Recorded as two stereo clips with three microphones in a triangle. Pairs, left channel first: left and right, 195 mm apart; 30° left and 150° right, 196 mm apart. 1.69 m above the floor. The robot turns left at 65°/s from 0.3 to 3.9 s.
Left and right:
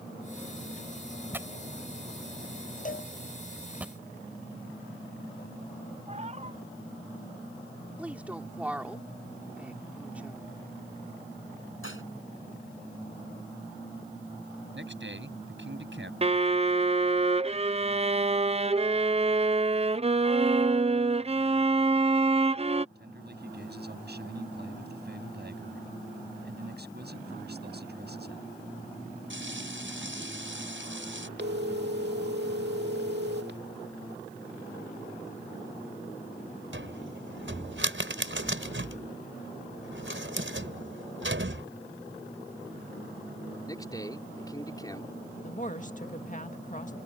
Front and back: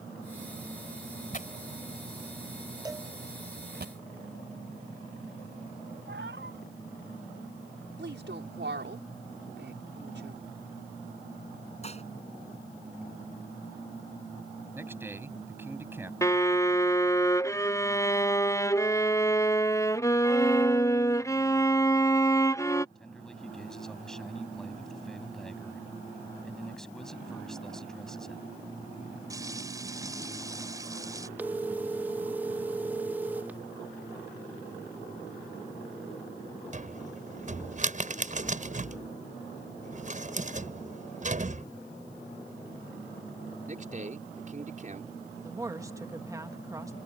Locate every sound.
1.3 s tearing paper: 10° right; by 3.9 s 175° right
2.9 s a cowbell: 140° left; by 3.1 s 125° left
6.1 s a cat meowing: 145° right
8.0 s a woman speaking: 175° right
11.8 s dishes clattering: 85° left
14.8 s a man speaking: 70° right
16.2 s a violin: 40° right
22.9 s a man speaking: 55° right
29.3 s frying: 75° right
31.4 s a phone ringing: 70° right
36.7 s a cupboard door: 100° right
43.7 s a man speaking: 160° left
45.4 s a woman speaking: 140° left